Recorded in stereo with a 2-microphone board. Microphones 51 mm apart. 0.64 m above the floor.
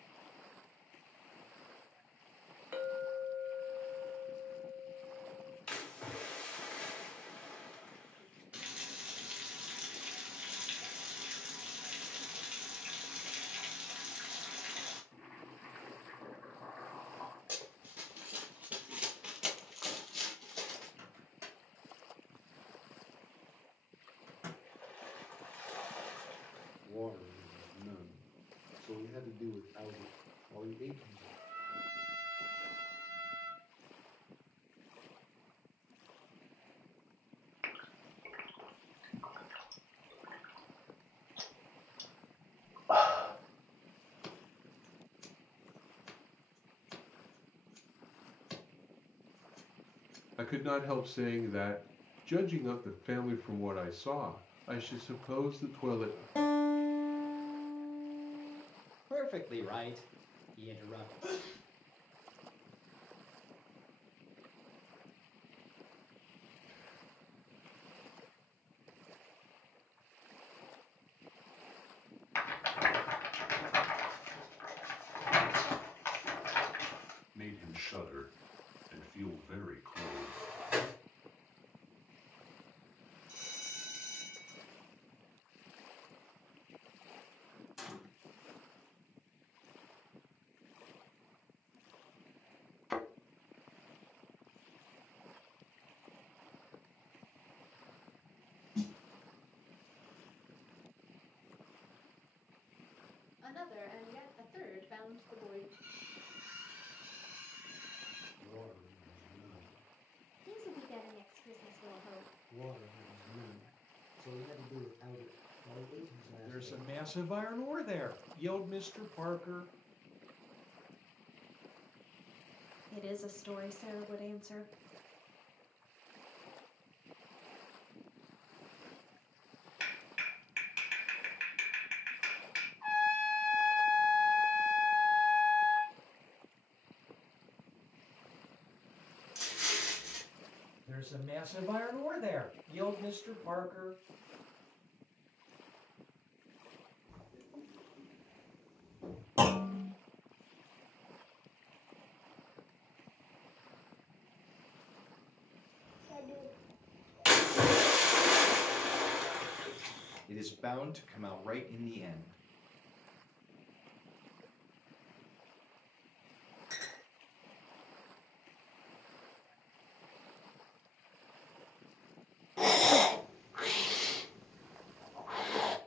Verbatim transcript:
Water, none. So we had to do without it. All we ate was it. I could not help saying that, judging of the family from what I saw, I should suppose the toilet... Perfectly right, he interrupted. Made him shudder and feel very cold. Another and yet a third found the boy. Water, there was none. Things will be better next Christmas, we'll hope. Water, there was none. So we had to do without it. All we ate was last There's day. a massive iron ore there, yelled Mister Parker. It is a story, Sarah would answer. There's a massive iron ore there, yelled Mister Parker. It is bound to come out right in the end.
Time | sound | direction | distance
2.7 | a clink | 35° right (ahead or behind) | 0.7 m
5.7 | a splash | 20° left (ahead or behind) | 0.8 m
8.5 | a running tap | 20° right (ahead or behind) | 0.8 m
15.1 | boiling | 5° left (ahead or behind) | 1.8 m
17.5 | running footsteps | 35° right (ahead or behind) | 1.2 m
21.0 | a microwave | 55° right (ahead or behind) | 0.9 m
24.6 | a splash | 30° left (ahead or behind) | 1.1 m
26.9 | a man speaking | 10° right (ahead or behind) | 1.5 m
31.4 | a trumpet | 65° right (ahead or behind) | 0.9 m
37.6 | a gasp | 45° right (ahead or behind) | 0.9 m
44.2 | scissors | 5° right (ahead or behind) | 1.4 m
50.4 | a man speaking | 5° right (ahead or behind) | 0.5 m
56.4 | a guitar | 25° left (ahead or behind) | 1.1 m
59.1 | a man speaking | 20° left (ahead or behind) | 0.7 m
61.2 | a sneeze | 15° left (ahead or behind) | 1.1 m
66.7 | whispering | 20° left (ahead or behind) | 1.7 m
72.3 | a rattle | 50° left (ahead or behind) | 0.9 m
77.3 | a man speaking | 5° right (ahead or behind) | 1.2 m
80.0 | a sliding door | 20° right (ahead or behind) | 1.8 m
83.3 | a bell | 15° right (ahead or behind) | 1.8 m
87.8 | a gunshot | 5° right (ahead or behind) | 0.6 m
92.9 | a thud | centre (ahead or behind) | 0.5 m
98.8 | a snare drum | 10° left (ahead or behind) | 1.1 m
103.4 | a woman speaking | 5° left (ahead or behind) | 1.3 m
105.7 | cutlery clinking | 35° right (ahead or behind) | 1.3 m
108.4 | a man speaking | 20° right (ahead or behind) | 1.7 m
110.5 | a woman speaking | 15° left (ahead or behind) | 0.9 m
112.5 | a man speaking | 15° left (ahead or behind) | 1.0 m
116.5 | a man speaking | 10° left (ahead or behind) | 0.6 m
122.9 | a woman speaking | 15° left (ahead or behind) | 0.7 m
129.8 | a clap | 15° right (ahead or behind) | 1.3 m
132.8 | a trumpet | 10° left (ahead or behind) | 1.9 m
139.3 | an explosion | 10° right (ahead or behind) | 1.5 m
140.9 | a man speaking | 35° right (ahead or behind) | 1.5 m
147.1 | writing | 10° left (ahead or behind) | 0.8 m
149.4 | a clunk | 50° right (ahead or behind) | 0.7 m
155.8 | a child speaking | 50° right (ahead or behind) | 1.3 m
157.2 | a splash | 15° right (ahead or behind) | 1.4 m
160.3 | a man speaking | 5° left (ahead or behind) | 0.6 m
166.7 | a clink | 70° right (ahead or behind) | 0.7 m
172.6 | breathing | 5° left (ahead or behind) | 0.5 m